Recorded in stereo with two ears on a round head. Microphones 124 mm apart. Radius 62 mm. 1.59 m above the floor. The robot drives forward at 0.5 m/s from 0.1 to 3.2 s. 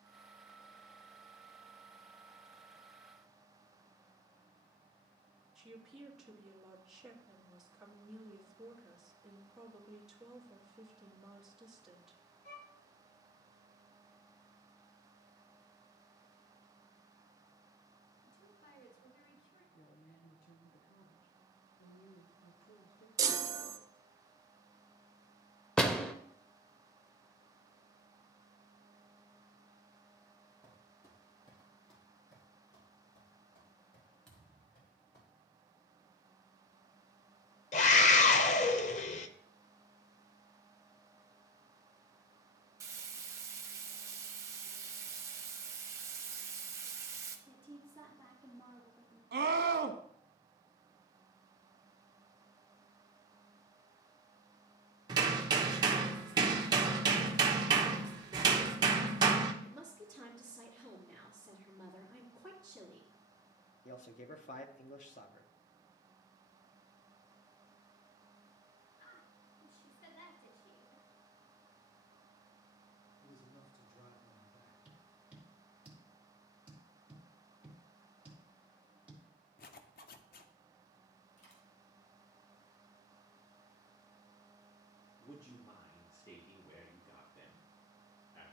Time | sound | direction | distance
5.5 | a woman speaking | 5° right (ahead or behind) | 1.7 m
12.4 | a violin | 75° left (ahead or behind) | 4.5 m
18.2 | a woman speaking | 75° left (ahead or behind) | 4 m
19.7 | a woman speaking | 70° left (ahead or behind) | 0.8 m
23.2 | a chime | 25° right (ahead or behind) | 0.6 m
25.8 | a door slam | 5° left (ahead or behind) | 0.6 m
30.6 | footsteps | 15° left (ahead or behind) | 2.5 m
34.3 | a thud | 5° left (ahead or behind) | 1.9 m
37.7 | a scream | 55° left (ahead or behind) | 0.7 m
42.8 | frying | 20° right (ahead or behind) | 0.8 m
47.5 | a woman speaking | 10° left (ahead or behind) | 2 m
49.3 | a scream | 80° right | 1.0 m
55.1 | hammering | 30° right (ahead or behind) | 1.0 m
59.6 | a woman speaking | centre (ahead or behind) | 2.5 m
63.9 | a man speaking | 55° left (ahead or behind) | 0.9 m
69.0 | a woman speaking | 65° left (ahead or behind) | 4 m
73.2 | a man speaking | 80° left | 4 m
74.8 | tapping | 10° right (ahead or behind) | 1.8 m
79.6 | a zipper | 70° left (ahead or behind) | 0.6 m
81.4 | a dropped coin | 50° left (ahead or behind) | 2.5 m
85.2 | a man speaking | 20° left (ahead or behind) | 1.3 m